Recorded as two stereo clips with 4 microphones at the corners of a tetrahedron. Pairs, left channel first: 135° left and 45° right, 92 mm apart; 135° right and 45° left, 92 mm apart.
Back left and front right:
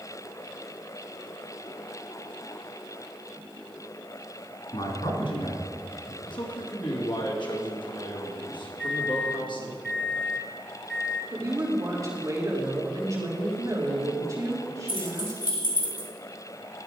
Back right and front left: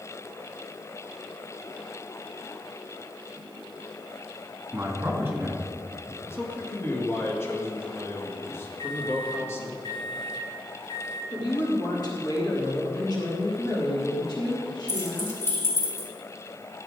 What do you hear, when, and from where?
4.7 s a man speaking: 115° left, 2 m
6.2 s a man speaking: 165° left, 2 m
8.8 s a microwave: 140° right, 1.1 m
11.3 s a woman speaking: 95° right, 3 m
14.9 s keys jangling: 165° left, 2.5 m